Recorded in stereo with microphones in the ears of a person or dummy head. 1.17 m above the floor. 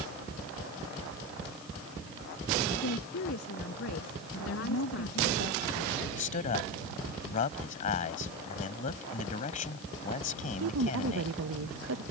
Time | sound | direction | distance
2.8 | a woman speaking | 70° left (ahead or behind) | ?
4.3 | a woman speaking | 90° left | ?
6.1 | a man speaking | 45° left (ahead or behind) | ?
10.6 | a woman speaking | 75° right (ahead or behind) | ?